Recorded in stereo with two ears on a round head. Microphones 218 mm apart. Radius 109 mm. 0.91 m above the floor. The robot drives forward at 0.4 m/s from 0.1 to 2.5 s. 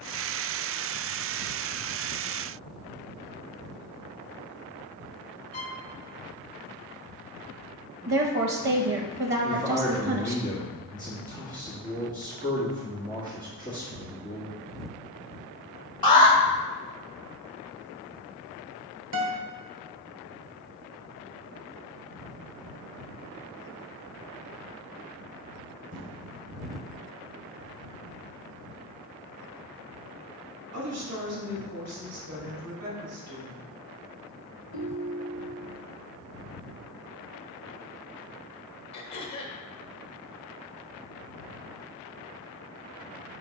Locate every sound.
5.5 s a violin: 65° left (ahead or behind), 1.0 m
8.1 s a woman speaking: 45° right (ahead or behind), 0.7 m
9.4 s a man speaking: 15° right (ahead or behind), 1.8 m
16.0 s an alarm: 20° left (ahead or behind), 1.5 m
19.1 s a guitar: 75° right (ahead or behind), 1.2 m
25.9 s an explosion: 80° right, 2.5 m
30.7 s a woman speaking: 75° right (ahead or behind), 2.5 m
34.7 s a ringtone: 80° right, 1.1 m
38.9 s throat clearing: 25° left (ahead or behind), 1.2 m